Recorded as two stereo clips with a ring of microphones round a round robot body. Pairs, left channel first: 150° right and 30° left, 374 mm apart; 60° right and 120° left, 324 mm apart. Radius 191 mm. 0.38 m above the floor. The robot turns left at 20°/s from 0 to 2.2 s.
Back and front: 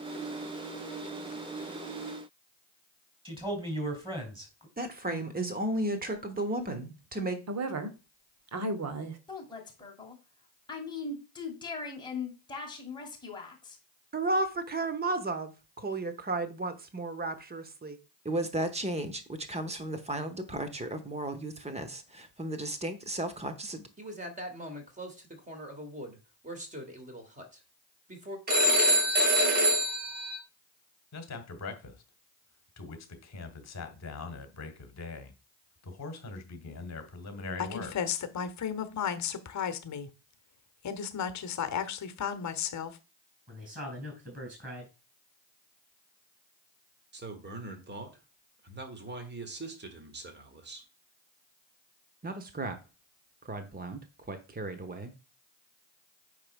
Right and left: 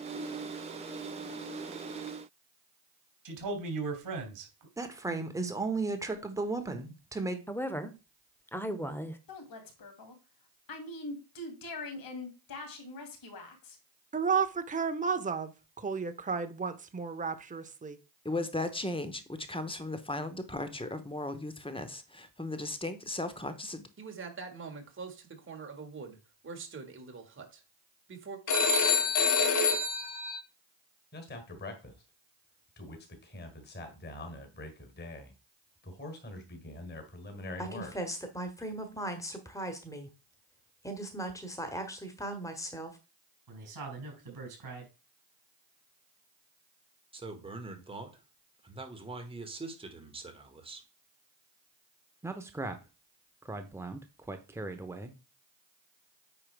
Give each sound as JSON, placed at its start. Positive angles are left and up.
{"t": 3.2, "sound": "a man speaking", "azimuth_deg": 105, "distance_m": 3.0}
{"t": 4.8, "sound": "a woman speaking", "azimuth_deg": 55, "distance_m": 1.4}
{"t": 7.5, "sound": "a woman speaking", "azimuth_deg": 20, "distance_m": 1.1}
{"t": 9.3, "sound": "a woman speaking", "azimuth_deg": -70, "distance_m": 2.5}
{"t": 14.1, "sound": "a woman speaking", "azimuth_deg": 75, "distance_m": 0.9}
{"t": 18.2, "sound": "a woman speaking", "azimuth_deg": -15, "distance_m": 0.9}
{"t": 24.0, "sound": "a man speaking", "azimuth_deg": 90, "distance_m": 1.8}
{"t": 28.5, "sound": "a phone ringing", "azimuth_deg": -35, "distance_m": 2.5}
{"t": 31.1, "sound": "a man speaking", "azimuth_deg": -115, "distance_m": 1.7}
{"t": 37.6, "sound": "a woman speaking", "azimuth_deg": -135, "distance_m": 1.1}
{"t": 43.5, "sound": "a man speaking", "azimuth_deg": 100, "distance_m": 5.5}
{"t": 47.1, "sound": "a man speaking", "azimuth_deg": 60, "distance_m": 1.6}
{"t": 52.2, "sound": "a man speaking", "azimuth_deg": 50, "distance_m": 0.8}